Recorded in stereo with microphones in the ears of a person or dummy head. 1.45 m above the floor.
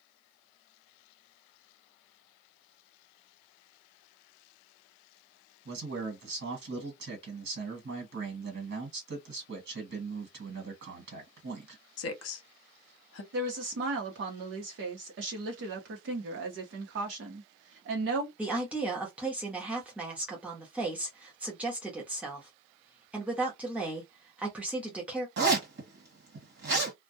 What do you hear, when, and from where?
5.7 s a man speaking: 70° right (ahead or behind), 1.4 m
12.0 s a woman speaking: 70° left (ahead or behind), 0.8 m
13.3 s a woman speaking: 70° right (ahead or behind), 0.8 m
18.4 s a woman speaking: 5° right (ahead or behind), 0.8 m
25.4 s a zipper: 65° right (ahead or behind), 1.4 m